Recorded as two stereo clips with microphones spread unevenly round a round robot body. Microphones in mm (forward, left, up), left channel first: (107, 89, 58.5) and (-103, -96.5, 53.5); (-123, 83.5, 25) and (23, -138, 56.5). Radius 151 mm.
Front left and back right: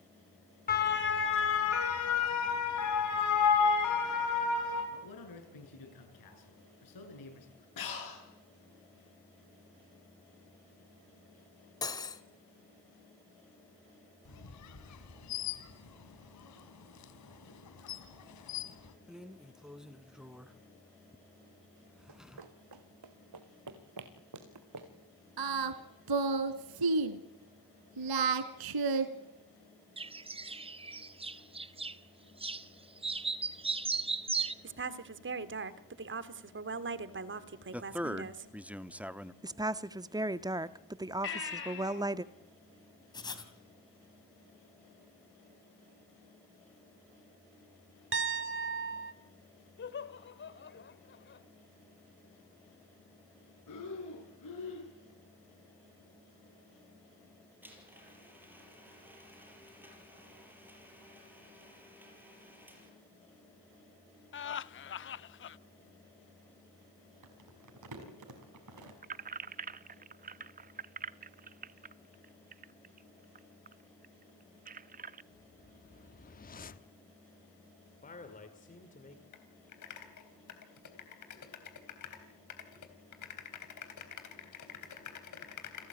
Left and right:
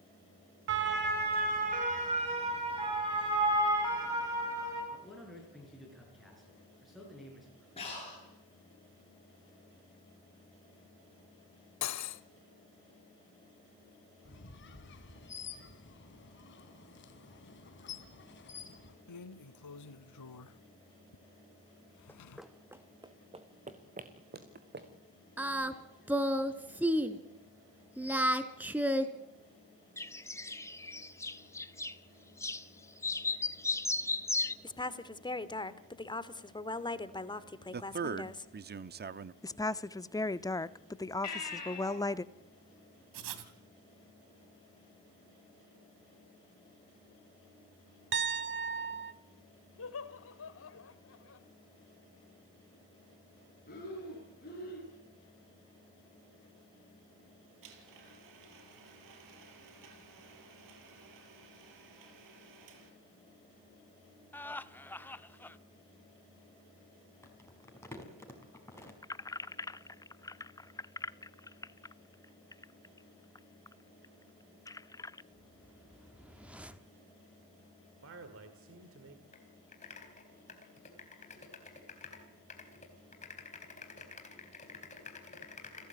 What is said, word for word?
What on earth brings you to Cub Castle? Or so the neighbors inform me. In and closing a drawer. Apple, latchet. This passage was very dark, but the offices were well lighted by lofty plate glass windows. The third, resumed Savron. This passage was very dark, but the offices were well lighted. Firelight seemed to make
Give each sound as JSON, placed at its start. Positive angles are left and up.
{"t": 0.7, "sound": "a siren", "azimuth_deg": -10, "distance_m": 2.5}
{"t": 4.9, "sound": "a man speaking", "azimuth_deg": 35, "distance_m": 7.5}
{"t": 7.8, "sound": "breathing", "azimuth_deg": 55, "distance_m": 9.5}
{"t": 11.8, "sound": "cutlery clinking", "azimuth_deg": 120, "distance_m": 1.4}
{"t": 14.2, "sound": "a squeak", "azimuth_deg": 70, "distance_m": 2.5}
{"t": 19.1, "sound": "a drawer", "azimuth_deg": 135, "distance_m": 1.6}
{"t": 22.1, "sound": "running footsteps", "azimuth_deg": -155, "distance_m": 2.0}
{"t": 25.4, "sound": "singing", "azimuth_deg": -140, "distance_m": 1.9}
{"t": 30.0, "sound": "a bird", "azimuth_deg": 180, "distance_m": 1.4}
{"t": 34.6, "sound": "a woman speaking", "azimuth_deg": -170, "distance_m": 1.8}
{"t": 37.7, "sound": "a man speaking", "azimuth_deg": -60, "distance_m": 0.8}
{"t": 39.4, "sound": "a woman speaking", "azimuth_deg": 165, "distance_m": 0.7}
{"t": 41.2, "sound": "a baby crying", "azimuth_deg": 90, "distance_m": 9.5}
{"t": 43.1, "sound": "writing", "azimuth_deg": -35, "distance_m": 3.0}
{"t": 48.1, "sound": "a piano", "azimuth_deg": -100, "distance_m": 1.4}
{"t": 49.8, "sound": "laughter", "azimuth_deg": 90, "distance_m": 2.0}
{"t": 53.7, "sound": "breathing", "azimuth_deg": 65, "distance_m": 8.5}
{"t": 57.6, "sound": "a blender", "azimuth_deg": -55, "distance_m": 5.5}
{"t": 64.3, "sound": "laughter", "azimuth_deg": 55, "distance_m": 0.8}
{"t": 67.2, "sound": "crumpling", "azimuth_deg": -155, "distance_m": 5.0}
{"t": 69.0, "sound": "keys jangling", "azimuth_deg": -175, "distance_m": 0.6}
{"t": 75.3, "sound": "a whoosh", "azimuth_deg": 35, "distance_m": 1.1}
{"t": 78.0, "sound": "a man speaking", "azimuth_deg": -15, "distance_m": 2.5}
{"t": 79.3, "sound": "typing on a keyboard", "azimuth_deg": 60, "distance_m": 3.5}